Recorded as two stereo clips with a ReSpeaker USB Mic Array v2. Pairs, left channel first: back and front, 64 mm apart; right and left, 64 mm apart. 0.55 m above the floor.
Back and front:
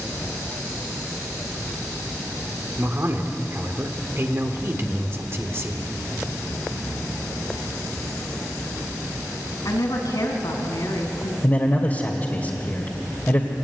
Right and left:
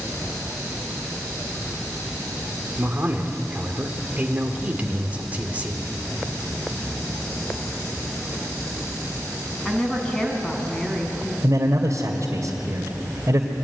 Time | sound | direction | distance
2.8 | a man speaking | 30° left | 1.8 m
9.7 | a woman speaking | 165° right | 5 m
11.4 | a man speaking | 125° left | 2 m